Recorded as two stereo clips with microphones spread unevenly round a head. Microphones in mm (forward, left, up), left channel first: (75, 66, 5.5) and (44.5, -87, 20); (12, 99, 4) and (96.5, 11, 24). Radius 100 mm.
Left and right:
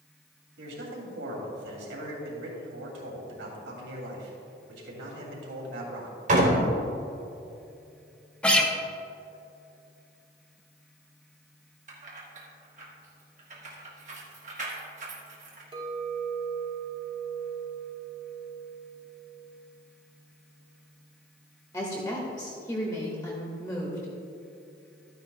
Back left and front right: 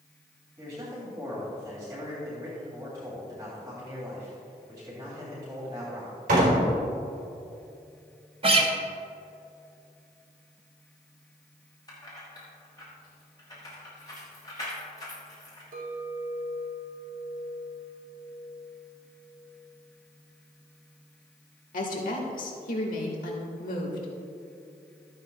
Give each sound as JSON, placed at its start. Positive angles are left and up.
{"t": 0.6, "sound": "a man speaking", "azimuth_deg": -120, "distance_m": 3.0}
{"t": 6.3, "sound": "a door slam", "azimuth_deg": -65, "distance_m": 3.5}
{"t": 8.4, "sound": "a guitar", "azimuth_deg": -5, "distance_m": 1.3}
{"t": 11.9, "sound": "keys jangling", "azimuth_deg": -150, "distance_m": 1.4}
{"t": 15.7, "sound": "a clink", "azimuth_deg": -45, "distance_m": 3.5}
{"t": 21.7, "sound": "a woman speaking", "azimuth_deg": 150, "distance_m": 1.9}